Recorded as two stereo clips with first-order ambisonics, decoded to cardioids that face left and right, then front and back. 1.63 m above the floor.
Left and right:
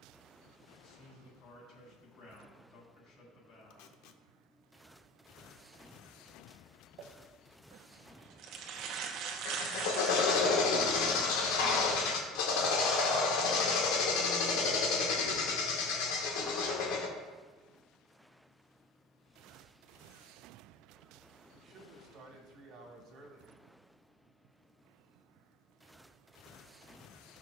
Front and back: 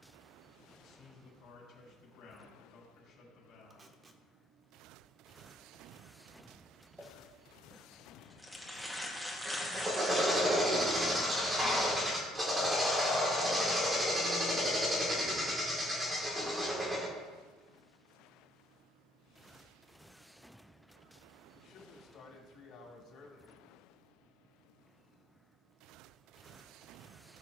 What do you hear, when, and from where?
0.8 s a man speaking: 50° left, 4 m
3.7 s tape being pulled: 110° left, 0.7 m
7.0 s crumpling: 95° right, 0.9 m
9.4 s a drill: 100° left, 1.5 m
21.5 s a man speaking: 45° right, 1.6 m